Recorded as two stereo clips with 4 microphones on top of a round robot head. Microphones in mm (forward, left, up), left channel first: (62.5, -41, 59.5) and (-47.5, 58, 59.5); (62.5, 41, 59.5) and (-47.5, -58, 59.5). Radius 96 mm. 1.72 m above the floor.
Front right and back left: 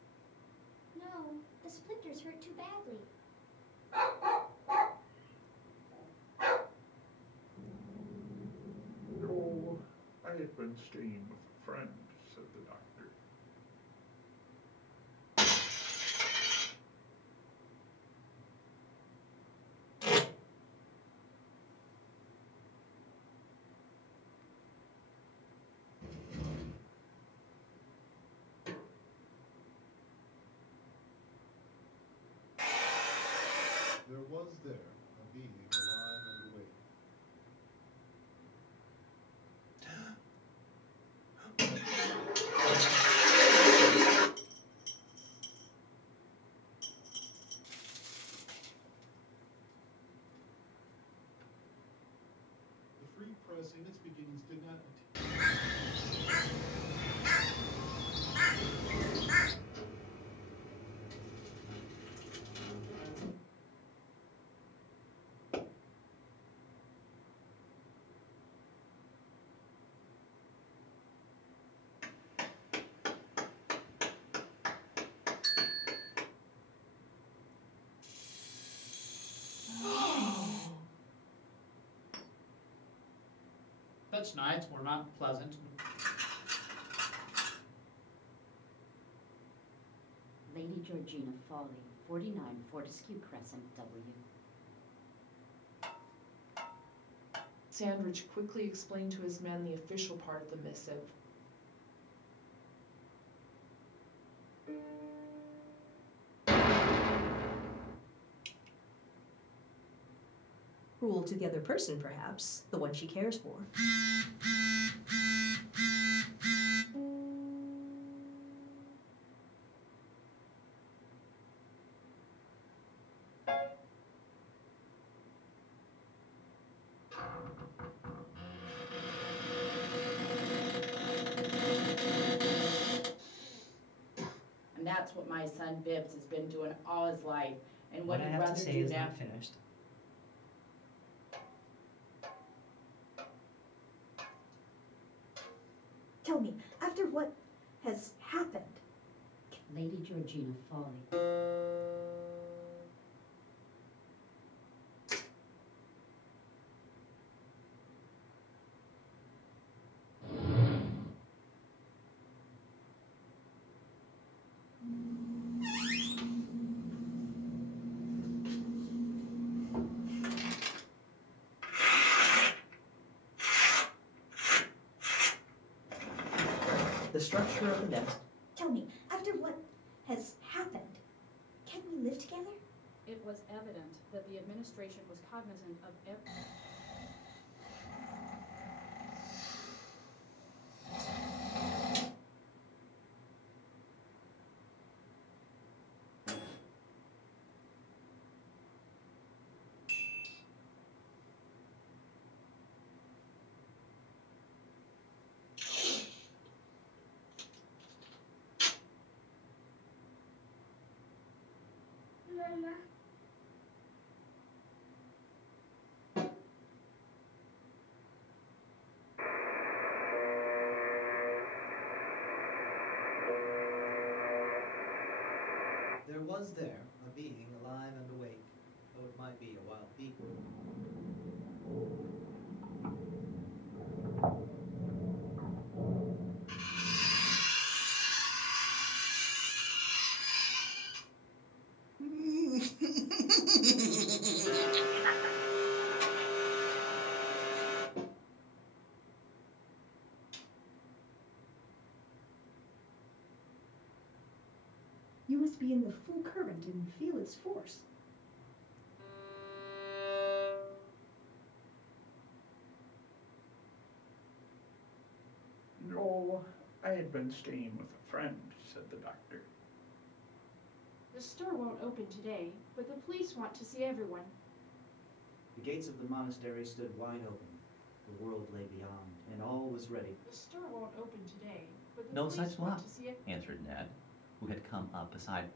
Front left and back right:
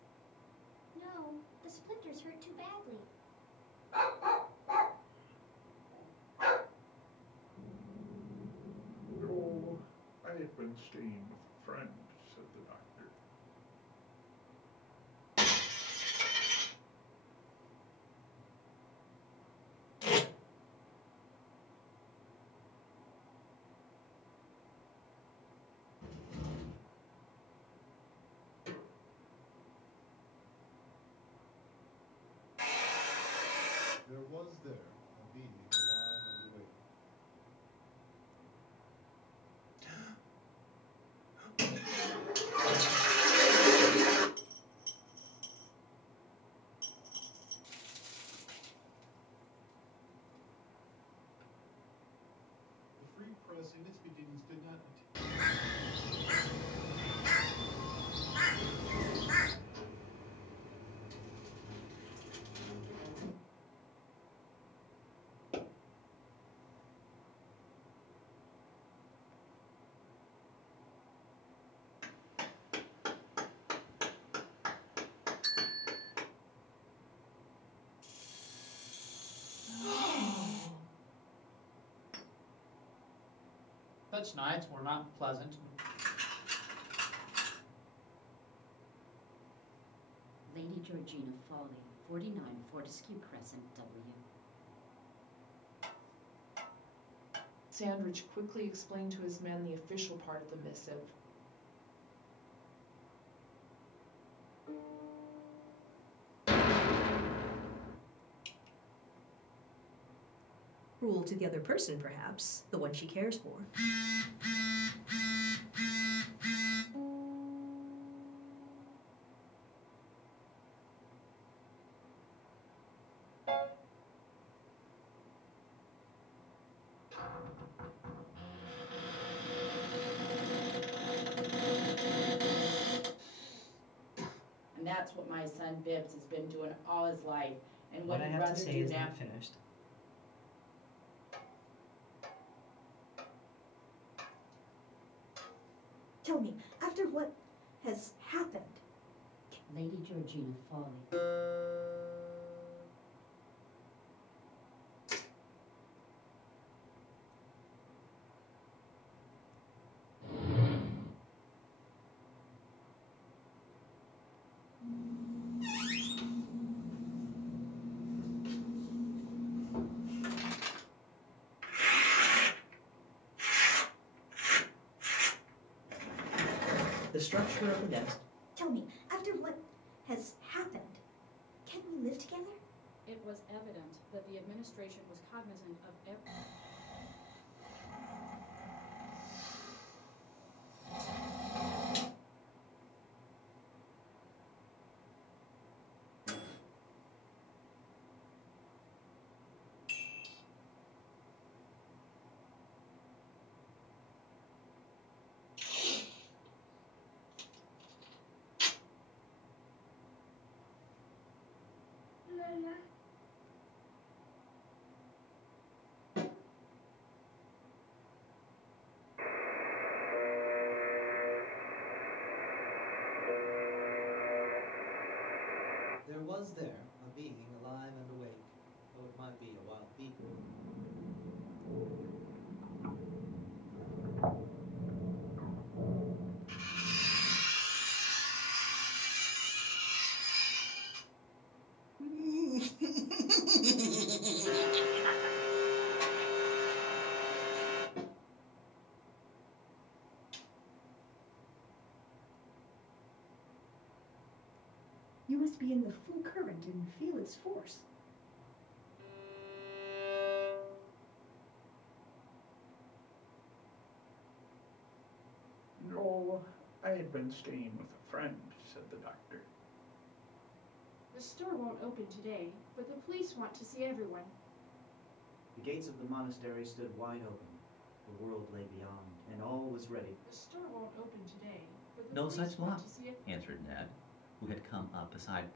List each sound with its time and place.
0.9 s a woman speaking: 155° right, 1.6 m
3.9 s a dog barking: straight behind, 1.2 m
7.6 s breathing: 50° left, 0.5 m
9.1 s a man speaking: 85° left, 0.6 m
15.4 s breaking glass: 155° right, 1.0 m
20.0 s tape being pulled: straight ahead, 0.5 m
26.0 s a cupboard door: 130° left, 1.0 m
28.7 s a snare drum: 105° right, 2 m
32.6 s a hair dryer: 135° right, 1.9 m
34.0 s a man speaking: 155° right, 1.3 m
35.7 s a bell: 55° left, 0.7 m
39.8 s a gasp: 150° right, 1.4 m
41.6 s a toilet flushing: 125° right, 1.1 m
44.4 s a dropped coin: 75° right, 1.8 m
47.6 s a crack: 170° left, 1.3 m
53.0 s a man speaking: 110° right, 1.5 m
55.1 s a bird: 20° right, 0.7 m
58.5 s a cupboard door: 110° right, 1.5 m
65.5 s a pop: 110° right, 1.2 m
72.0 s a clap: 80° right, 1.0 m
75.4 s a bell: 130° right, 0.7 m
78.0 s keys jangling: straight ahead, 1.0 m
79.7 s a gasp: 10° left, 0.6 m
82.1 s a clink: 80° right, 1.0 m
84.1 s a man speaking: 75° right, 1.1 m
85.8 s a dropped coin: 155° right, 1.4 m
90.5 s a woman speaking: 140° right, 0.6 m
95.8 s tapping: 130° right, 1.6 m
97.7 s a woman speaking: straight behind, 0.7 m
104.7 s a piano: 115° left, 1.2 m
106.5 s an explosion: 5° left, 0.6 m
108.5 s dripping: 105° left, 0.6 m
111.0 s a woman speaking: 110° right, 0.5 m
113.6 s a phone buzzing: 120° left, 0.6 m
116.9 s a piano: 155° right, 1.9 m
123.5 s a piano: 80° right, 0.7 m
127.1 s a cupboard door: 100° right, 1.4 m
133.2 s breathing: 155° right, 1.8 m
134.8 s a woman speaking: 105° right, 1.2 m
138.1 s a man speaking: 5° right, 0.8 m
141.3 s tapping: 165° right, 1.0 m
146.2 s a woman speaking: 120° right, 1.1 m
149.7 s a woman speaking: 85° right, 1.3 m
151.1 s a guitar: 10° left, 0.7 m
155.1 s crushing: straight ahead, 0.6 m
160.2 s a whoosh: 105° right, 1.5 m
164.8 s a squeak: 70° left, 0.9 m
170.3 s a pop: 155° left, 0.7 m
171.6 s tearing paper: 105° right, 0.9 m
177.1 s a man speaking: 115° right, 0.7 m
178.6 s a woman speaking: 160° right, 1.1 m
183.1 s a woman speaking: 120° right, 1.1 m
186.3 s snoring: 60° right, 0.7 m
191.9 s a snare drum: 90° left, 0.6 m
196.3 s a microwave: 140° right, 0.7 m
199.9 s a chime: 155° right, 1.4 m
205.6 s tape being pulled: 90° right, 1.6 m
212.3 s a child speaking: 70° left, 0.6 m
216.2 s a snare drum: 150° right, 2 m
219.2 s a buzzer: 90° right, 1.2 m
226.1 s a man speaking: 80° right, 0.9 m
230.2 s breathing: 160° right, 0.7 m
236.5 s cutlery clinking: 90° right, 1.5 m
242.0 s laughter: 170° left, 0.5 m
244.4 s a blender: 65° right, 1.6 m
248.0 s a snare drum: 160° right, 1.8 m
250.3 s a snare drum: 160° right, 0.7 m
255.3 s a woman speaking: 165° right, 1.3 m
259.0 s a violin: 110° right, 1.6 m
265.8 s a man speaking: 70° right, 0.9 m
271.1 s a woman speaking: 125° right, 1.2 m
275.6 s a man speaking: 85° right, 0.8 m
280.2 s a woman speaking: 125° right, 1.4 m
282.1 s a man speaking: 30° left, 0.5 m